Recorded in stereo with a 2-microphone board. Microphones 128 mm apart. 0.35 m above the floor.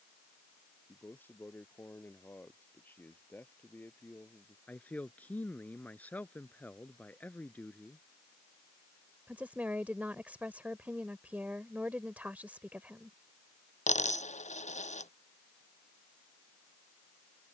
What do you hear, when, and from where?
0.9 s a man speaking: 15° left (ahead or behind)
4.7 s a man speaking: 10° left (ahead or behind)
9.3 s a woman speaking: 15° right (ahead or behind)
13.9 s a dropped coin: 80° left